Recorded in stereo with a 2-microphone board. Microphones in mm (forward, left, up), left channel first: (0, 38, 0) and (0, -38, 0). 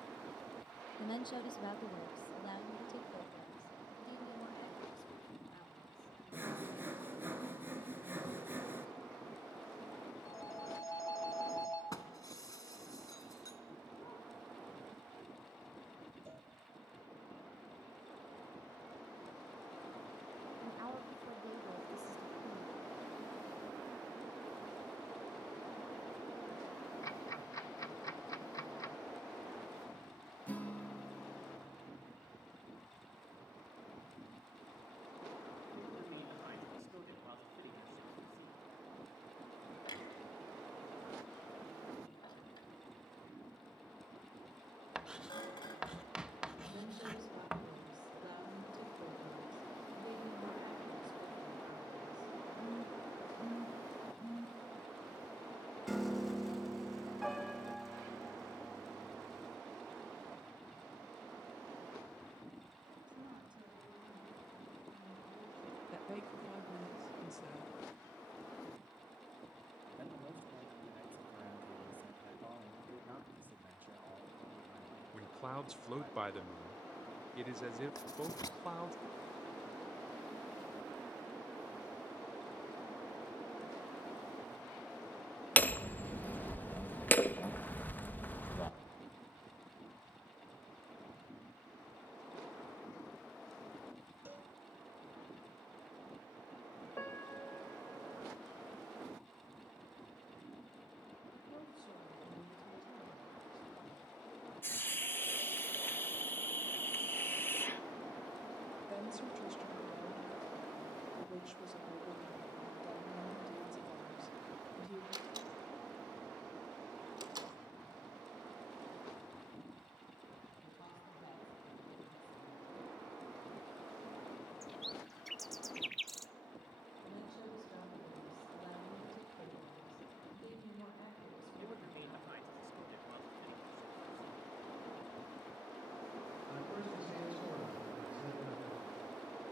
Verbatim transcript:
The men showed us about the works, allowing me to take photographs, and gave me a more accurate description of the mountains. An hour before daybreak, this is the pool. That break for five minutes inside. Then the most likely nights of around here seemed like falling through not this adventure all the time. When clouds float by the moon, it is as if both clouds Sir Tristram rode, which was a noble man, done many deeds of arms, and he They would remain behind to escort it while the fitting was I first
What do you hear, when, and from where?
1.0 s a woman speaking: 80° left, 0.8 m; by 7.3 s 65° left (ahead or behind), 5 m
6.3 s sawing: 30° right (ahead or behind), 3 m
10.2 s a phone ringing: 50° left (ahead or behind), 3.5 m
11.9 s breaking glass: 50° left (ahead or behind), 2.5 m
16.2 s a cowbell: 30° right (ahead or behind), 2.5 m
20.6 s a woman speaking: 55° right (ahead or behind), 0.8 m
27.0 s ticking: 45° left (ahead or behind), 1.5 m
30.5 s a guitar: 20° left (ahead or behind), 1.2 m
35.8 s a man speaking: 40° right (ahead or behind), 4 m
39.9 s a clunk: 80° left, 5.5 m
45.0 s writing: 10° right (ahead or behind), 0.9 m
46.6 s a woman speaking: 75° right (ahead or behind), 5.5 m
52.6 s a phone buzzing: 25° left (ahead or behind), 3 m
55.9 s a piano: centre (ahead or behind), 1.6 m
62.9 s a woman speaking: 85° right, 8 m
65.9 s a woman speaking: 5° right (ahead or behind), 1.3 m
70.0 s a man speaking: 25° right (ahead or behind), 3 m
75.1 s a man speaking: 10° right (ahead or behind), 0.7 m
78.0 s writing: 55° left (ahead or behind), 1.5 m
85.6 s hammering: 25° left (ahead or behind), 0.6 m
94.2 s a cowbell: 25° right (ahead or behind), 0.7 m
97.0 s a piano: 35° left (ahead or behind), 1.8 m
101.3 s a woman speaking: 80° left, 3.5 m
104.6 s a hiss: 30° left (ahead or behind), 1.1 m
108.9 s a woman speaking: 10° right (ahead or behind), 2.5 m
115.1 s a door slam: 70° right (ahead or behind), 2.5 m
120.6 s a woman speaking: 80° left, 9 m
124.6 s a bird: centre (ahead or behind), 0.7 m
127.0 s a woman speaking: 75° left (ahead or behind), 6.5 m
131.6 s a man speaking: 40° right (ahead or behind), 1.9 m
136.5 s a man speaking: 15° right (ahead or behind), 7 m